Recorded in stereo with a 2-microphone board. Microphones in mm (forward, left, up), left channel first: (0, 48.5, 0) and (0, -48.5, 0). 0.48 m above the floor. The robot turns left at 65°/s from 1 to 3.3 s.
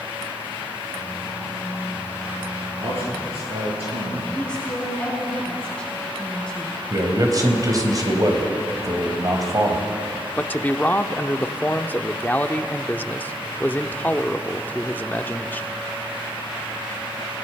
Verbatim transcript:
Yeah, we got some distance away, but not far. But to be robbed under the forms of legality and business was intolerable to his imagination.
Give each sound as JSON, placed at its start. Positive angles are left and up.
{"t": 2.8, "sound": "a man speaking", "azimuth_deg": -65, "distance_m": 8.5}
{"t": 4.3, "sound": "a woman speaking", "side_deg": 10, "distance_m": 4.0}
{"t": 6.9, "sound": "a man speaking", "side_deg": -40, "distance_m": 3.0}
{"t": 10.4, "sound": "a man speaking", "side_deg": 20, "distance_m": 0.7}